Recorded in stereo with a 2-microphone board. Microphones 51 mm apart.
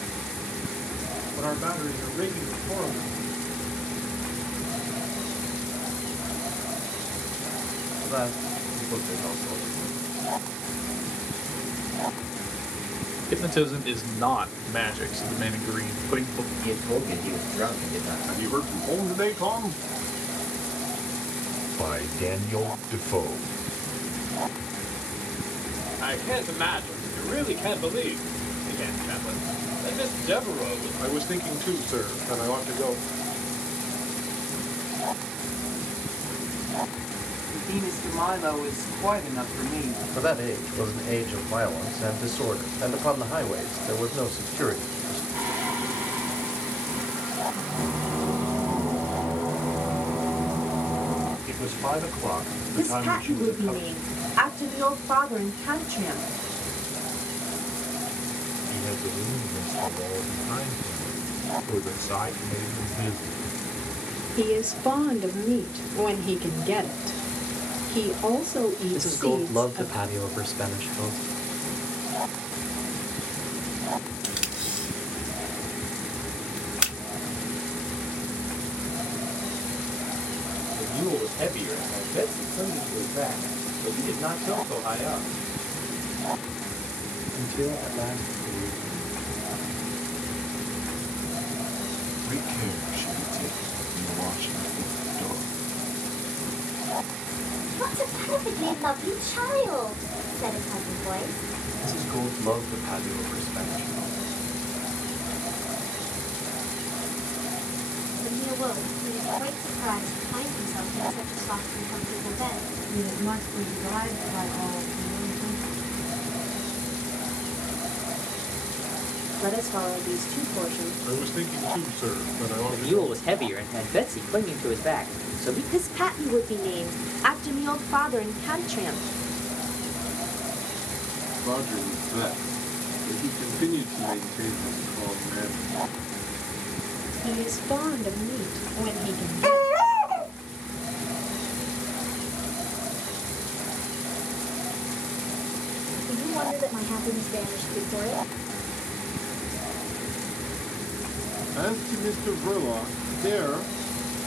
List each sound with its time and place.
1.4 s a man speaking: 35° right (ahead or behind), 1.1 m
8.0 s a man speaking: 15° right (ahead or behind), 1.3 m
13.3 s a man speaking: centre (ahead or behind), 0.7 m
16.5 s a man speaking: 55° right (ahead or behind), 1.4 m
18.3 s a man speaking: 65° right (ahead or behind), 2 m
21.8 s a man speaking: 25° left (ahead or behind), 0.8 m
26.0 s a man speaking: 35° right (ahead or behind), 1.5 m
31.0 s a man speaking: 25° right (ahead or behind), 1.0 m
37.5 s a woman speaking: 45° right (ahead or behind), 2 m
40.1 s a man speaking: 10° right (ahead or behind), 1.2 m
45.3 s singing: 40° right (ahead or behind), 2 m
51.5 s a man speaking: 50° right (ahead or behind), 3 m
52.8 s a woman speaking: 50° right (ahead or behind), 2 m
58.7 s a man speaking: 45° left (ahead or behind), 1.0 m
64.4 s a woman speaking: 25° right (ahead or behind), 1.0 m
68.9 s a man speaking: 10° right (ahead or behind), 0.9 m
74.2 s tape being pulled: 15° right (ahead or behind), 1.0 m
80.8 s a man speaking: 50° right (ahead or behind), 2.5 m
87.3 s a man speaking: 30° right (ahead or behind), 1.1 m
92.3 s a man speaking: 45° right (ahead or behind), 2.5 m
97.7 s a woman speaking: 35° right (ahead or behind), 1.6 m
101.8 s a man speaking: 65° right (ahead or behind), 2.5 m
108.2 s a woman speaking: 65° right (ahead or behind), 3.5 m
112.9 s a woman speaking: 60° right (ahead or behind), 2 m
119.4 s a woman speaking: 45° right (ahead or behind), 1.6 m
121.0 s a man speaking: 30° right (ahead or behind), 1.3 m
122.7 s a man speaking: 5° right (ahead or behind), 0.8 m
125.7 s a woman speaking: 5° left (ahead or behind), 0.8 m
131.4 s a man speaking: 70° right (ahead or behind), 2.5 m
137.2 s a woman speaking: 5° left (ahead or behind), 1.2 m
139.4 s a baby crying: 65° right (ahead or behind), 1.2 m
146.1 s a woman speaking: 25° right (ahead or behind), 1.4 m
151.6 s a man speaking: 20° right (ahead or behind), 0.8 m